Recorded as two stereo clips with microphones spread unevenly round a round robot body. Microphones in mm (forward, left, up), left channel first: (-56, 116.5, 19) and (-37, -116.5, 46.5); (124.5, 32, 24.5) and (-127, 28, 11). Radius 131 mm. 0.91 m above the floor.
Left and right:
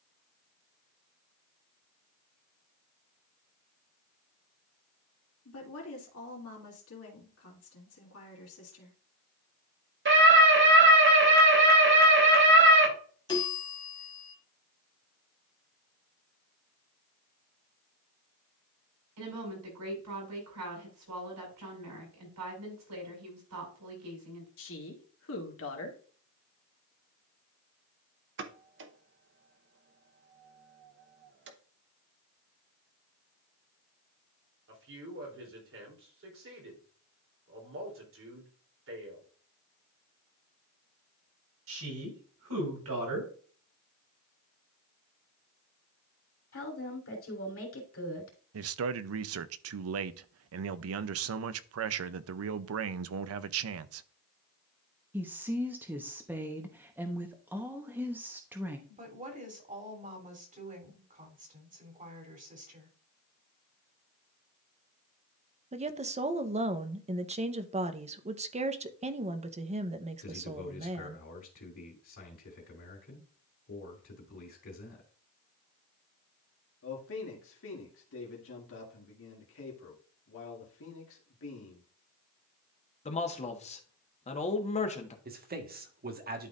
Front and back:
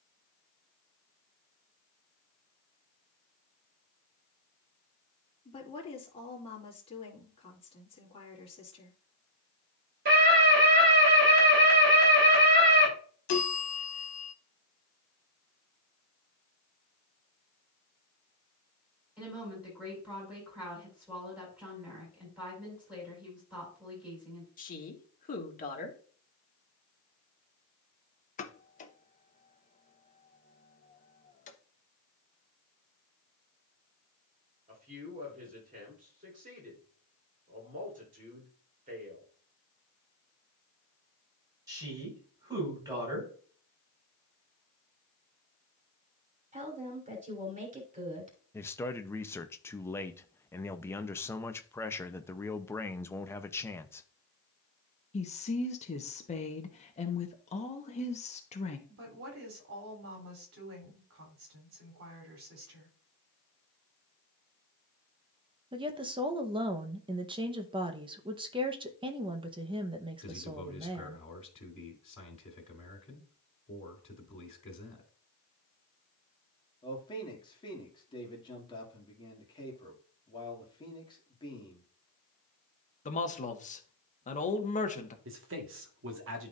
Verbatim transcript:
But what is all Mamma's doing? Constance inquired her sister. In a moment the great Broadway crowd had swallowed up John Merrick, and five minutes later he was thoughtfully gazing into... She? Who, daughter? A few of his attempts succeeded. A multitude failed. She? Who, daughter? Tell them that you will make it good. They've started research too late, and they'll be under so much pressure that the real brains won't have a chance. He seized his spade, and with all his strength... But what is all Mamma's doing? Constance inquired her sister. But yet the soul alone, in the change of bodies, would scarce to anyone but to him that makes the soul of a man. Does he devote his spare hours to the Scientific American, or to the Police Gazette? Oh, Phoenix, Phoenix! David jumped up and began to caper, while the Phoenix beamed. The Maslows, an old merchant. His face was agitated.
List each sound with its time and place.
5.5 s a woman speaking: 70° left, 2.5 m
10.1 s a scream: 125° right, 3.5 m
13.3 s a bell: 20° left, 1.7 m
19.2 s a woman speaking: 95° right, 5.5 m
24.6 s a woman speaking: 60° left, 2.0 m
28.4 s a pop: 55° right, 0.9 m
34.7 s a man speaking: 120° right, 3 m
41.7 s a woman speaking: 105° right, 5 m
46.5 s a woman speaking: 120° left, 3.5 m
48.5 s a man speaking: 80° right, 0.6 m
55.1 s a woman speaking: straight ahead, 0.9 m
58.9 s a woman speaking: 140° right, 3 m
65.7 s a woman speaking: 135° right, 0.8 m
70.2 s a man speaking: 65° left, 3 m
76.8 s a man speaking: 70° left, 2 m
83.0 s a man speaking: 55° left, 1.2 m
85.2 s a man speaking: 135° right, 1.5 m